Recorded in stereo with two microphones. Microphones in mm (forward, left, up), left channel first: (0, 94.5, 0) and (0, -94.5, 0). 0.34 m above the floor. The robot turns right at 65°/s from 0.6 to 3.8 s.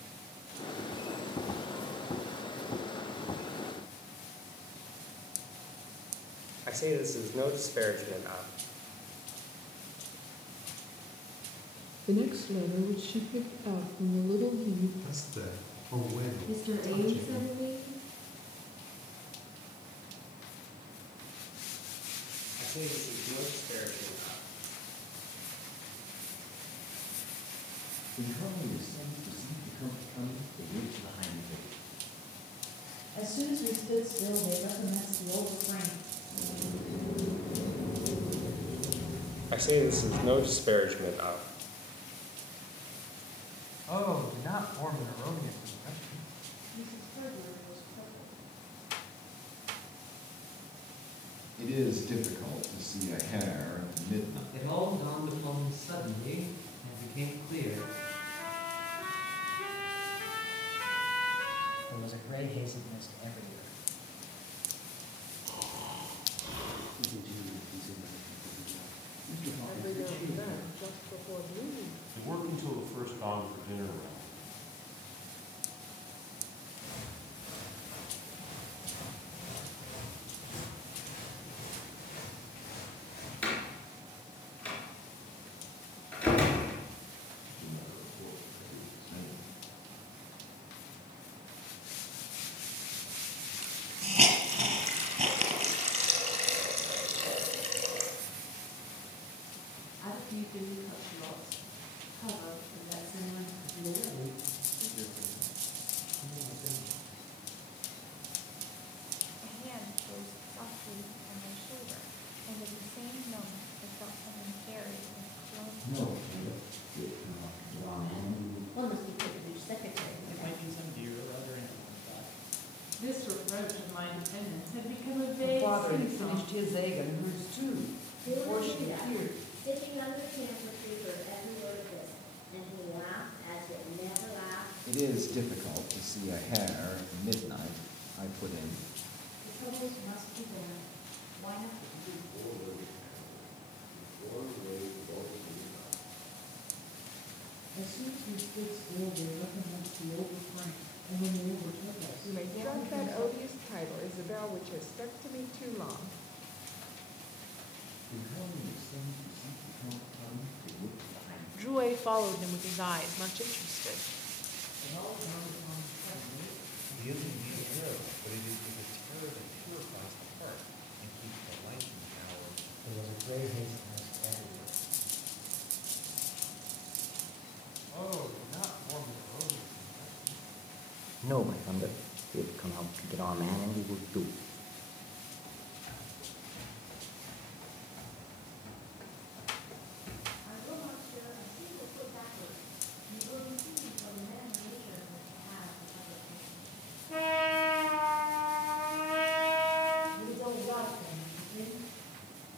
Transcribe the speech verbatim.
I say this as no disparagement of. The next letter, which she picked out from the little leaf. That's the whole way. Mister Ames, I believe. I say this is no disparagement of. In calling your sons to seek to come to come, they went to the Heine gate. As soon as we stood still, they recommenced the old refrain. I say this is no disparagement of. Oh, do not form an erroneous impression. Missus Herbert was purple. It is difficult to see a hair at midnight. It all dawned upon me suddenly and became clear. There was a gray hazy mist everywhere. It worked until the first gong for dinner rang. Finished his egg and hers too, before she appeared. Sitting under the camphor tree heard every word of this, and he laughed as it never laughed. It is difficult to see a hair at midnight, I put in. The troubles must be there. Why not? As soon as we stood still, they recommenced the old refrain. And when they overtook us, you may drop that odious title, Isabel, which has stuck to me too long. Drouet followed him with his eyes, much interested. The isn't being true, but it is with a terror that purifies the heart and keeps the light in the hour. There was a gray haziness everywhere. Oh, not more than roses. No, my thunder. We have come out to get our man, and we will do it.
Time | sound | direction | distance
6.7 | a man speaking | 15° right (ahead or behind) | 1.3 m
12.1 | a woman speaking | 30° right (ahead or behind) | 1.1 m
15.0 | a man speaking | 20° right (ahead or behind) | 2.5 m
16.5 | a woman speaking | 20° right (ahead or behind) | 4 m
22.6 | a man speaking | 35° left (ahead or behind) | 3 m
28.2 | a man speaking | 25° left (ahead or behind) | 4 m
33.1 | a woman speaking | 45° left (ahead or behind) | 2 m
36.3 | a sliding door | 35° left (ahead or behind) | 5.5 m
39.5 | a man speaking | 30° right (ahead or behind) | 1.2 m
43.9 | a man speaking | 15° left (ahead or behind) | 2 m
46.7 | a woman speaking | 50° left (ahead or behind) | 1.7 m
51.6 | a man speaking | 5° right (ahead or behind) | 2.5 m
54.5 | a man speaking | 60° left (ahead or behind) | 4.5 m
57.8 | a trumpet | 5° right (ahead or behind) | 4 m
61.9 | a man speaking | 25° left (ahead or behind) | 2 m
65.5 | snoring | 20° right (ahead or behind) | 4.5 m
67.0 | a man speaking | 5° left (ahead or behind) | 4.5 m
69.7 | a woman speaking | 25° left (ahead or behind) | 1.3 m
72.2 | a man speaking | 15° right (ahead or behind) | 3 m
76.7 | footsteps | 20° left (ahead or behind) | 5 m
83.4 | a door slam | 5° left (ahead or behind) | 4 m
87.5 | a man speaking | 60° left (ahead or behind) | 3.5 m
93.6 | a hiss | 35° right (ahead or behind) | 1.8 m
100.0 | a woman speaking | 20° left (ahead or behind) | 4.5 m
103.6 | a man speaking | 5° right (ahead or behind) | 3.5 m
109.4 | a woman speaking | 5° left (ahead or behind) | 1.7 m
115.8 | a man speaking | 65° left (ahead or behind) | 6 m
118.8 | a woman speaking | 45° left (ahead or behind) | 1.7 m
120.3 | a man speaking | 45° left (ahead or behind) | 3 m
123.0 | a woman speaking | 10° left (ahead or behind) | 3.5 m
125.4 | a woman speaking | 30° left (ahead or behind) | 2 m
128.2 | a woman speaking | 25° left (ahead or behind) | 6 m
134.9 | a man speaking | 20° right (ahead or behind) | 1.5 m
139.4 | a woman speaking | 40° left (ahead or behind) | 4 m
141.8 | a man speaking | 65° left (ahead or behind) | 5.5 m
147.7 | a woman speaking | 35° left (ahead or behind) | 3.5 m
152.2 | a woman speaking | 5° left (ahead or behind) | 1.0 m
158.1 | a man speaking | 50° left (ahead or behind) | 5.5 m
161.6 | a woman speaking | centre (ahead or behind) | 0.9 m
164.8 | a man speaking | 45° left (ahead or behind) | 6 m
167.0 | a man speaking | 45° right (ahead or behind) | 1.4 m
172.8 | a man speaking | 30° right (ahead or behind) | 1.9 m
177.9 | a man speaking | 25° left (ahead or behind) | 2 m
181.2 | a man speaking | 15° right (ahead or behind) | 1.0 m
185.4 | running footsteps | 35° left (ahead or behind) | 6.5 m
190.4 | a woman speaking | 25° left (ahead or behind) | 3 m
197.1 | a trumpet | 45° left (ahead or behind) | 4 m
200.2 | a woman speaking | 40° left (ahead or behind) | 7 m